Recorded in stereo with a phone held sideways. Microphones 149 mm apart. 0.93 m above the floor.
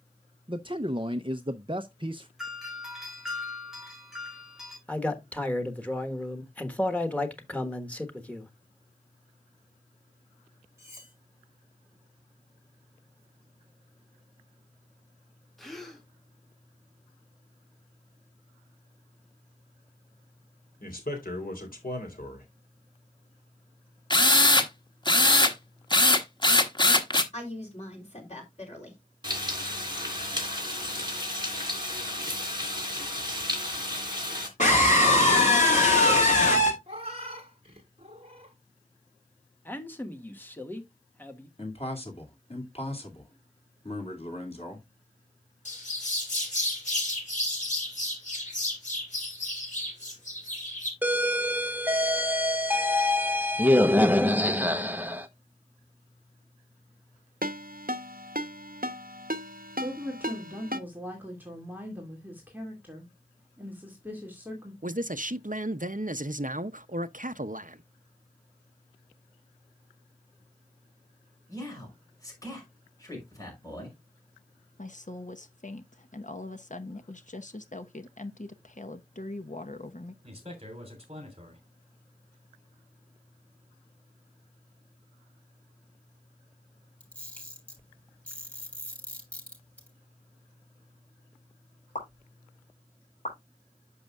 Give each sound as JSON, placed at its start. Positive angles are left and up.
{"t": 0.5, "sound": "a man speaking", "side_deg": -35, "distance_m": 0.5}
{"t": 2.4, "sound": "a doorbell", "side_deg": -5, "distance_m": 4.0}
{"t": 4.9, "sound": "a man speaking", "side_deg": 10, "distance_m": 1.3}
{"t": 10.8, "sound": "cutlery clinking", "side_deg": -20, "distance_m": 4.0}
{"t": 15.6, "sound": "a gasp", "side_deg": 0, "distance_m": 2.0}
{"t": 20.8, "sound": "a man speaking", "side_deg": 75, "distance_m": 3.5}
{"t": 24.1, "sound": "a drill", "side_deg": 30, "distance_m": 1.2}
{"t": 27.3, "sound": "a woman speaking", "side_deg": 50, "distance_m": 3.0}
{"t": 29.2, "sound": "frying", "side_deg": -30, "distance_m": 3.0}
{"t": 34.6, "sound": "a scream", "side_deg": 55, "distance_m": 3.0}
{"t": 36.9, "sound": "a cat meowing", "side_deg": -40, "distance_m": 1.8}
{"t": 39.6, "sound": "a man speaking", "side_deg": 10, "distance_m": 1.5}
{"t": 41.6, "sound": "a man speaking", "side_deg": 40, "distance_m": 2.5}
{"t": 45.6, "sound": "a bird", "side_deg": 55, "distance_m": 2.0}
{"t": 51.0, "sound": "a doorbell", "side_deg": -10, "distance_m": 0.8}
{"t": 57.4, "sound": "a ringtone", "side_deg": -75, "distance_m": 0.8}
{"t": 59.8, "sound": "a woman speaking", "side_deg": -10, "distance_m": 2.5}
{"t": 64.8, "sound": "a man speaking", "side_deg": -65, "distance_m": 0.5}
{"t": 71.5, "sound": "a man speaking", "side_deg": 20, "distance_m": 5.5}
{"t": 74.8, "sound": "a woman speaking", "side_deg": 55, "distance_m": 0.9}
{"t": 80.2, "sound": "a man speaking", "side_deg": -40, "distance_m": 3.5}
{"t": 87.0, "sound": "a camera shutter", "side_deg": 10, "distance_m": 7.0}
{"t": 92.0, "sound": "a pop", "side_deg": 55, "distance_m": 4.5}